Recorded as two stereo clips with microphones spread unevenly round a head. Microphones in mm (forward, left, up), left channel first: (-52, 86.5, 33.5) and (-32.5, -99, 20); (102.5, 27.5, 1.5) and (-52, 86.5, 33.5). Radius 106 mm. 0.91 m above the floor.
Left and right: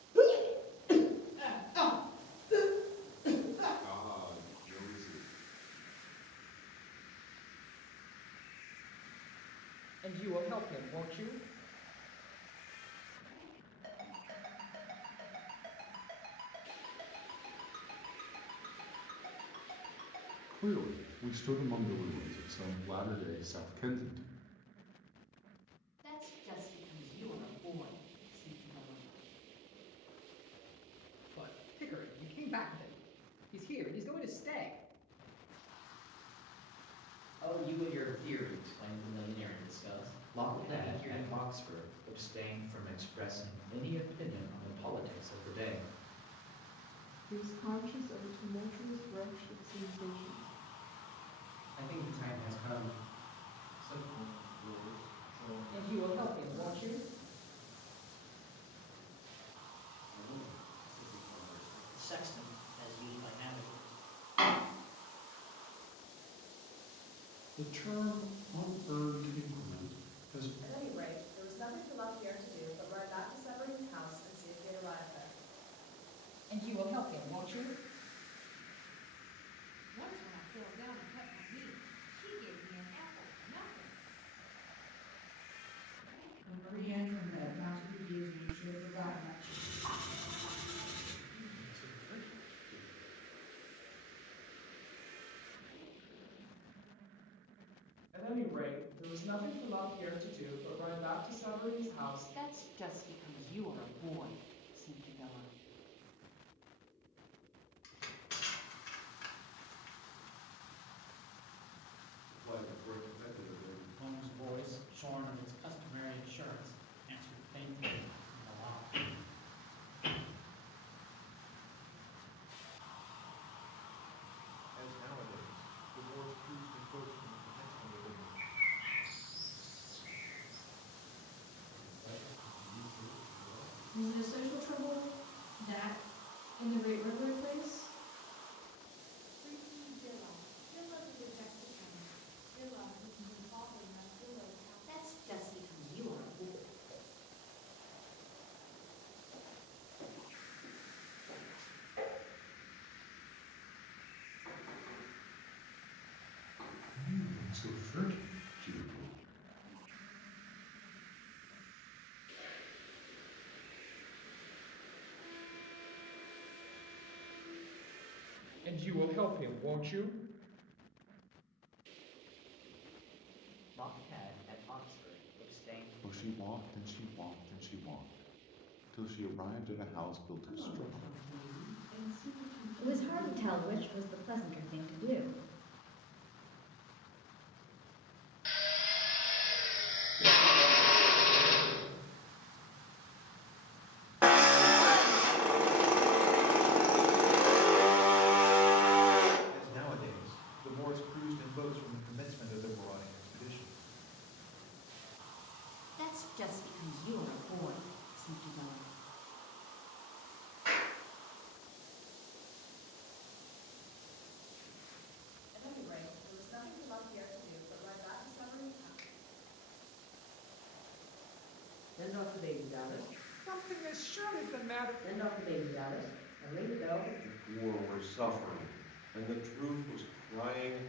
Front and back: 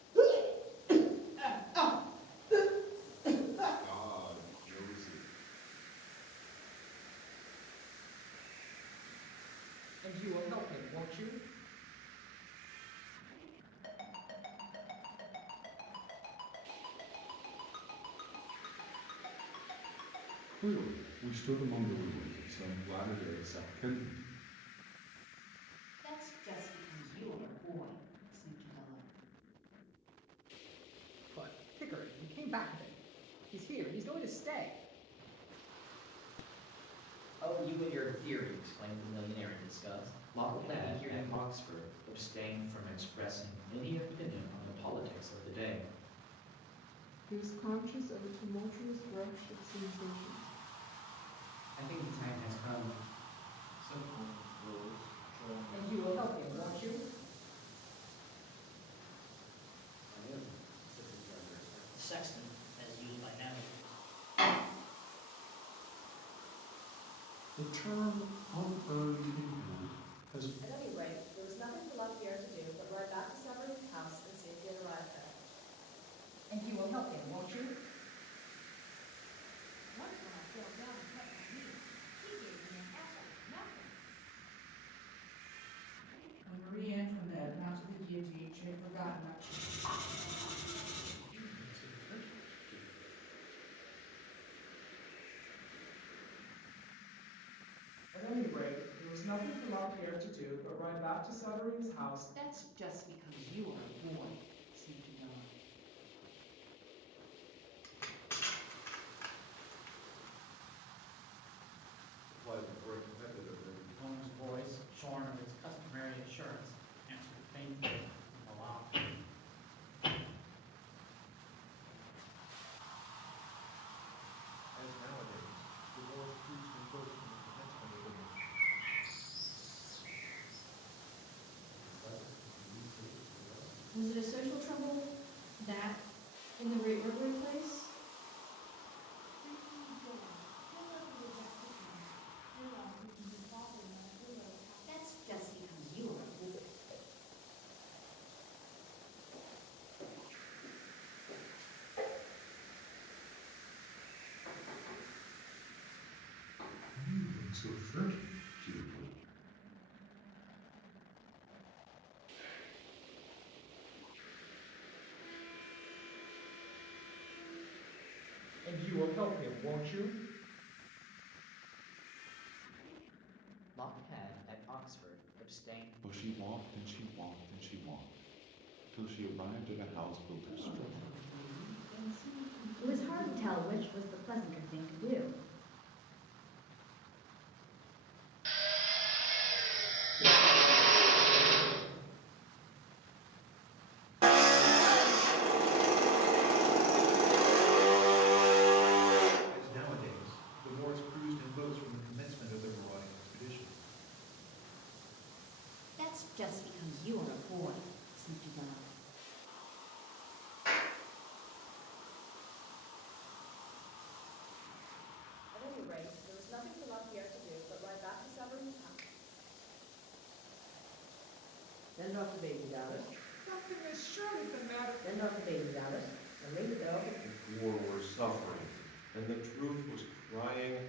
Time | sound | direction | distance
0.1 | a shout | 130° right | 0.9 m
3.8 | a man speaking | 5° left | 2 m
10.0 | a woman speaking | straight behind | 0.8 m
13.8 | a ringtone | 35° right | 0.7 m
20.5 | a man speaking | 145° right | 0.7 m
26.0 | a woman speaking | 25° left | 1.5 m
31.4 | a man speaking | 80° left | 0.5 m
37.4 | a man speaking | 45° left | 1.2 m
40.3 | a man speaking | 15° right | 2 m
47.3 | a woman speaking | 15° right | 0.5 m
51.8 | a man speaking | 20° right | 2.5 m
54.1 | a man speaking | 95° left | 1.4 m
55.7 | a woman speaking | 65° right | 0.7 m
60.1 | a man speaking | 70° left | 1.9 m
61.9 | a man speaking | 15° right | 1.7 m
64.4 | a door slam | 65° right | 1.2 m
67.6 | a man speaking | 45° left | 1.2 m
70.6 | a woman speaking | 25° left | 2 m
76.5 | a woman speaking | 115° right | 0.8 m
79.9 | a woman speaking | 90° right | 1.0 m
86.4 | a woman speaking | 45° right | 2 m
89.4 | cutlery clinking | 25° left | 1.2 m
91.2 | a man speaking | 25° right | 1.2 m
98.1 | a woman speaking | 35° right | 2.5 m
102.3 | a woman speaking | straight behind | 1.0 m
107.8 | crushing | 60° left | 0.8 m
112.3 | a man speaking | 55° left | 2.0 m
114.0 | a man speaking | 80° right | 1.1 m
117.8 | a whoosh | 40° left | 0.8 m
124.8 | a man speaking | 35° right | 0.6 m
128.4 | a bird | straight ahead | 1.5 m
131.7 | a man speaking | 45° left | 2 m
133.9 | a woman speaking | 95° left | 1.4 m
139.4 | a woman speaking | 5° right | 2.5 m
144.9 | a woman speaking | 5° left | 1.7 m
146.5 | footsteps | 15° right | 0.9 m
152.0 | tapping | 35° right | 2 m
154.4 | knocking | 5° right | 2.5 m
156.9 | a man speaking | 50° right | 2.5 m
162.3 | whispering | 170° left | 0.9 m
165.2 | a violin | 5° left | 1.8 m
168.7 | a woman speaking | 115° right | 0.5 m
173.8 | a man speaking | 15° left | 0.7 m
176.0 | a man speaking | 155° left | 0.5 m
180.4 | a woman speaking | 30° right | 2.5 m
182.8 | a woman speaking | 100° right | 0.7 m
188.4 | a drill | 125° left | 0.8 m
194.2 | a drill | 150° right | 0.6 m
199.5 | a man speaking | 160° left | 1.0 m
206.0 | a woman speaking | 110° left | 0.8 m
210.7 | a clap | 45° right | 1.6 m
215.5 | a woman speaking | 70° left | 2.0 m
219.0 | a finger snap | 75° left | 2 m
222.0 | a woman speaking | 105° left | 1.1 m
223.5 | a woman speaking | 170° right | 0.7 m
225.0 | a woman speaking | straight ahead | 1.4 m
227.2 | a man speaking | 5° left | 1.2 m